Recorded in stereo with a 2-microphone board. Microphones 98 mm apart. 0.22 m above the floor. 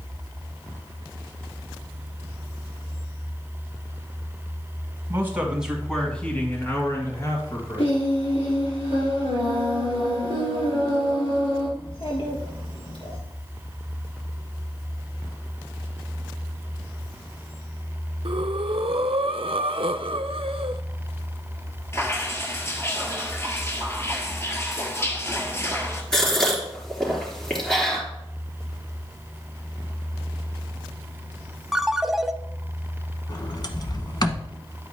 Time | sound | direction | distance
5.1 | a man speaking | 25° right (ahead or behind) | 2 m
7.8 | singing | 75° left (ahead or behind) | 5.5 m
11.8 | a child speaking | 60° left (ahead or behind) | 3 m
18.2 | breathing | 75° right (ahead or behind) | 0.6 m
21.9 | dripping | 25° left (ahead or behind) | 1.4 m
26.1 | a gasp | 5° left (ahead or behind) | 3.5 m
31.7 | a ringtone | centre (ahead or behind) | 0.6 m
33.3 | a sliding door | 45° left (ahead or behind) | 0.9 m